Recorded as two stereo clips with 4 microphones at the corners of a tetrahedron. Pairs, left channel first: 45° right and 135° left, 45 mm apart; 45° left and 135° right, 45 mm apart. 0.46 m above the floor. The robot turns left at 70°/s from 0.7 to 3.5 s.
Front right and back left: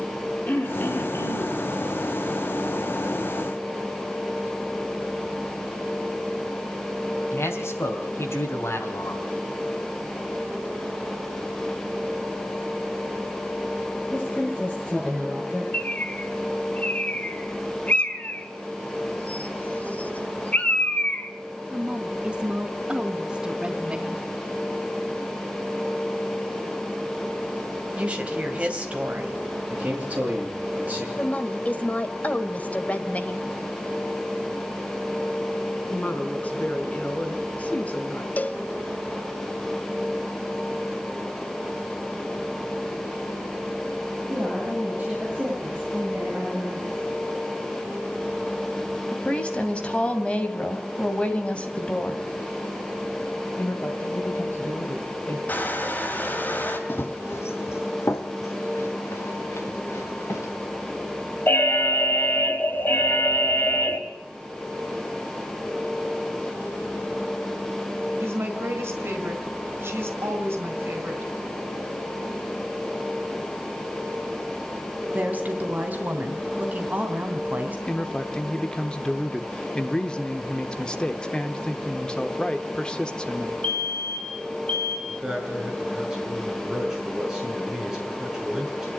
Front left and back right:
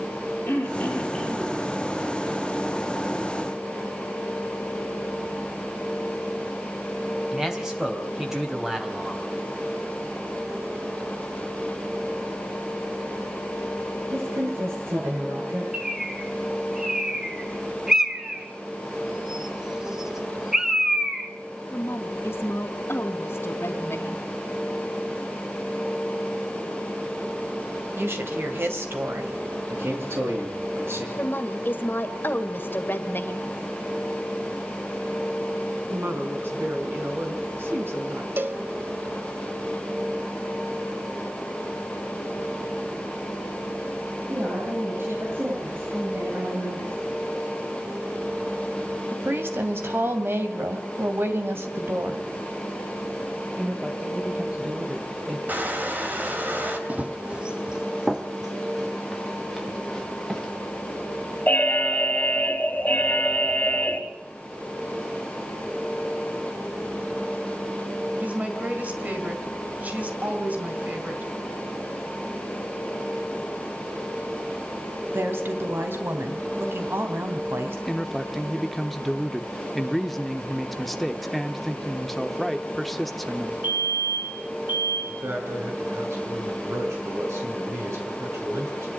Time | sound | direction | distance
0.5 | throat clearing | 10° left | 4 m
7.3 | a man speaking | 60° right | 4 m
14.1 | a woman speaking | 115° right | 8 m
15.7 | a bird | 70° right | 1.5 m
21.7 | a woman speaking | 70° left | 2.5 m
28.0 | a woman speaking | 160° right | 3 m
29.7 | a man speaking | 160° right | 7 m
31.2 | a woman speaking | 10° left | 2.0 m
35.9 | a woman speaking | 100° right | 3.5 m
38.4 | a cowbell | 95° right | 0.9 m
44.3 | a woman speaking | 170° right | 8 m
49.1 | a woman speaking | 105° right | 3 m
53.6 | a man speaking | 70° right | 2.5 m
55.5 | crushing | 90° right | 3 m
56.9 | running footsteps | 80° right | 1.2 m
61.5 | an alarm | 10° right | 2.5 m
68.2 | a woman speaking | 170° left | 4.5 m
75.1 | a woman speaking | 170° right | 3 m
77.9 | a man speaking | 45° right | 1.0 m
83.6 | a fire alarm | 95° right | 4.5 m
85.1 | a man speaking | 145° right | 7 m